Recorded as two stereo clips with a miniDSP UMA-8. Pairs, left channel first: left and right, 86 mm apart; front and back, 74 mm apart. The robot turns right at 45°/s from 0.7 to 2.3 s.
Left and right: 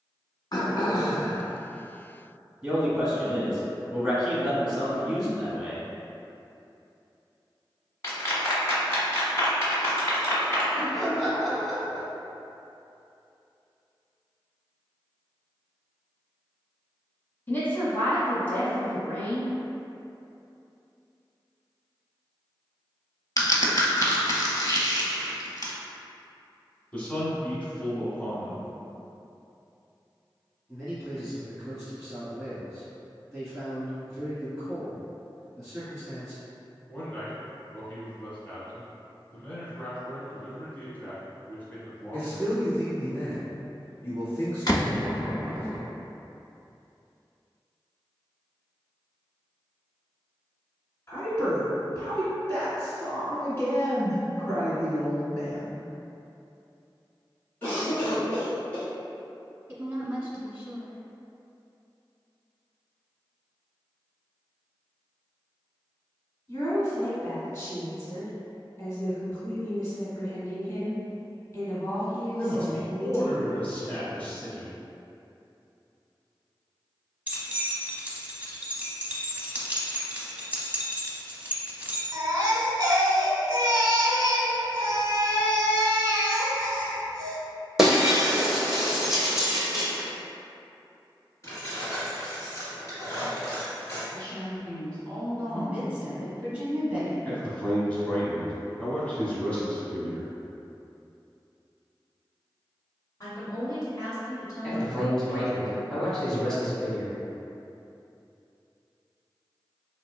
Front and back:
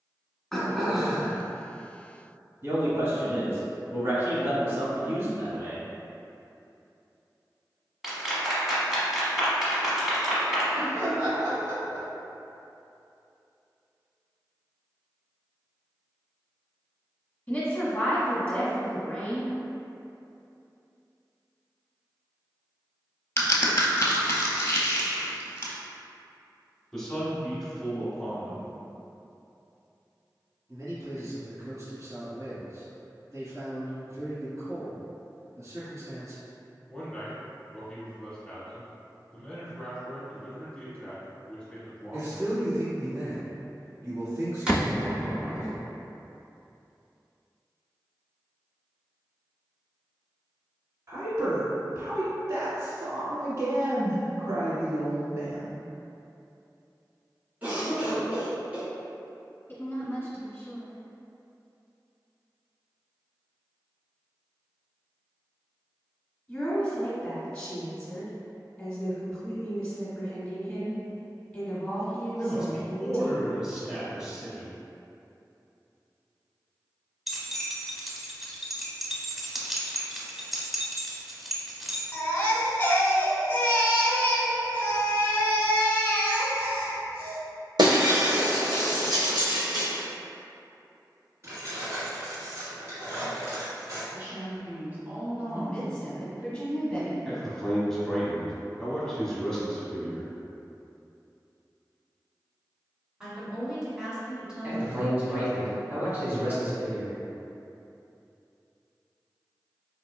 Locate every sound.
0.5 s throat clearing: 85° left, 0.7 m; by 1.3 s 110° left, 0.7 m
2.6 s a man speaking: 165° right, 1.2 m
8.0 s a clap: 95° left, 1.2 m
10.7 s laughter: straight behind, 1.6 m
17.5 s a woman speaking: 50° left, 1.2 m
23.4 s a crack: 50° left, 0.7 m
26.9 s a man speaking: 65° left, 1.0 m
30.7 s a man speaking: straight behind, 1.8 m
36.9 s a man speaking: 50° left, 1.1 m
42.1 s a man speaking: 145° left, 1.9 m
44.7 s a door slam: 105° left, 1.1 m
51.1 s a woman speaking: 145° left, 1.8 m
57.6 s a cough: 140° left, 1.5 m
59.7 s a woman speaking: 45° right, 1.2 m
66.5 s a woman speaking: 70° left, 1.5 m
72.4 s a man speaking: 110° left, 1.3 m
77.3 s keys jangling: 100° right, 0.7 m
82.1 s a baby crying: 55° right, 0.7 m
87.8 s breaking glass: 175° right, 1.2 m
91.4 s keys jangling: 140° left, 1.8 m
94.1 s a woman speaking: 150° left, 1.5 m
95.5 s a woman speaking: 50° right, 1.2 m
97.2 s a man speaking: 65° left, 1.0 m
103.2 s a woman speaking: 105° left, 1.5 m
104.6 s a man speaking: 165° left, 1.4 m